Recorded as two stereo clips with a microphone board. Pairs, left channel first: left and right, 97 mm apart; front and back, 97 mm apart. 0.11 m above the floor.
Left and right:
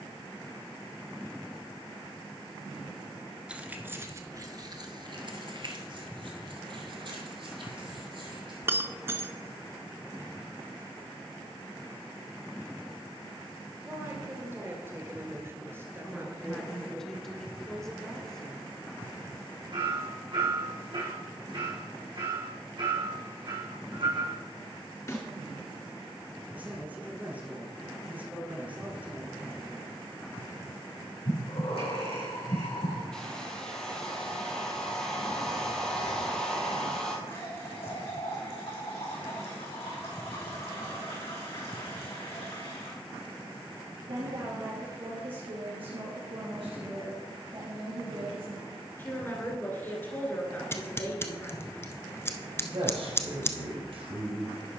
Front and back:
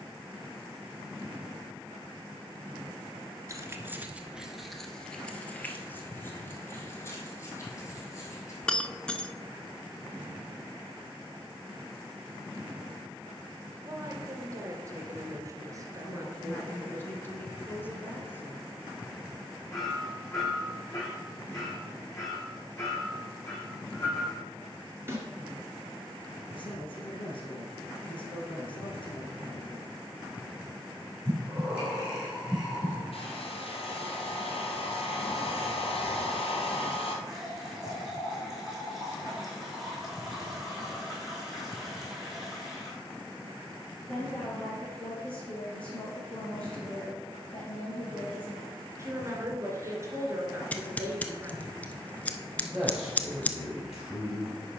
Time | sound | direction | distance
3.5 | keys jangling | 160° right | 0.9 m
8.6 | breaking glass | 65° right | 0.5 m
13.8 | a woman speaking | 145° right | 1.6 m
16.0 | a woman speaking | 15° left | 1.3 m
19.7 | hammering | 55° right | 3.5 m
25.1 | a snare drum | 130° left | 1.8 m
26.5 | a man speaking | 15° right | 2.5 m
31.2 | breathing | 100° left | 4.5 m
33.1 | a hair dryer | 10° left | 1.7 m
37.3 | a running tap | 95° left | 4 m
44.1 | a woman speaking | 75° right | 3.5 m
49.0 | a woman speaking | 145° left | 1.9 m
50.7 | scissors | 60° left | 0.7 m
52.6 | a man speaking | 95° right | 3.5 m